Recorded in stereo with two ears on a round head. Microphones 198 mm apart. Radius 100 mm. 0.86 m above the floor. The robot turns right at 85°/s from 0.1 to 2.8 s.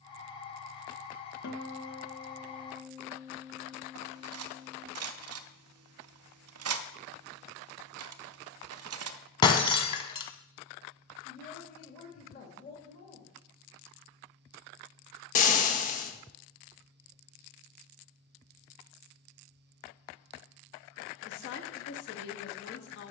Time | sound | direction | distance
1.4 | a guitar | 55° left | 1.0 m
4.0 | cutlery clinking | 75° right (ahead or behind) | 0.6 m
9.4 | breaking glass | 20° left (ahead or behind) | 1.0 m
11.2 | a man speaking | 35° left (ahead or behind) | 1.6 m
15.3 | frying | 35° left (ahead or behind) | 1.2 m
21.2 | a woman speaking | 55° left (ahead or behind) | 1.4 m